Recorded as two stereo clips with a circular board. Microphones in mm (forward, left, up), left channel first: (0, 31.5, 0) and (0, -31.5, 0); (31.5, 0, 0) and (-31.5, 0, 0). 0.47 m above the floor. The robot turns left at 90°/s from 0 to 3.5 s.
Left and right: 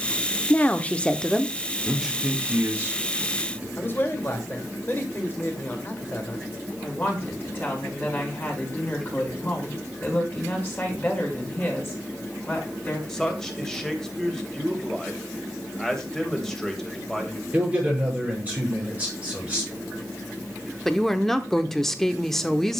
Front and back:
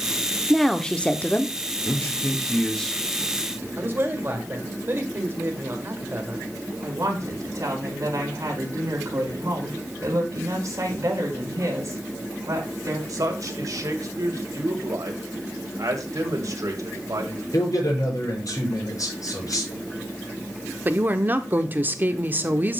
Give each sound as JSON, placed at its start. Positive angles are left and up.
{"t": 0.5, "sound": "a woman speaking", "azimuth_deg": 90, "distance_m": 0.8}
{"t": 1.8, "sound": "a man speaking", "azimuth_deg": 10, "distance_m": 1.4}
{"t": 3.8, "sound": "a man speaking", "azimuth_deg": 135, "distance_m": 2.0}
{"t": 6.8, "sound": "a woman speaking", "azimuth_deg": 145, "distance_m": 4.0}
{"t": 13.1, "sound": "a man speaking", "azimuth_deg": 170, "distance_m": 2.0}
{"t": 17.5, "sound": "a man speaking", "azimuth_deg": -25, "distance_m": 5.5}
{"t": 20.9, "sound": "a woman speaking", "azimuth_deg": 170, "distance_m": 0.8}